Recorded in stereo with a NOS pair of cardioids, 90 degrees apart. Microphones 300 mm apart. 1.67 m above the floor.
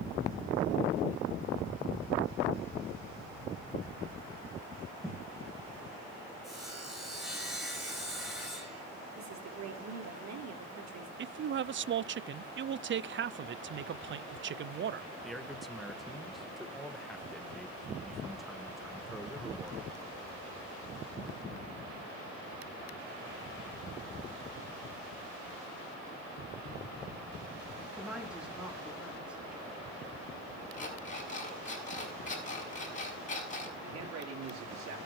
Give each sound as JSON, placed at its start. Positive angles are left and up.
{"t": 5.0, "sound": "footsteps", "azimuth_deg": 0, "distance_m": 5.5}
{"t": 6.4, "sound": "sawing", "azimuth_deg": 0, "distance_m": 9.0}
{"t": 9.2, "sound": "a woman speaking", "azimuth_deg": -65, "distance_m": 4.0}
{"t": 11.2, "sound": "a man speaking", "azimuth_deg": -40, "distance_m": 0.6}
{"t": 15.2, "sound": "a man speaking", "azimuth_deg": 0, "distance_m": 1.7}
{"t": 27.9, "sound": "a woman speaking", "azimuth_deg": -5, "distance_m": 4.0}
{"t": 30.7, "sound": "an alarm clock", "azimuth_deg": 25, "distance_m": 6.0}
{"t": 33.8, "sound": "a man speaking", "azimuth_deg": -65, "distance_m": 4.5}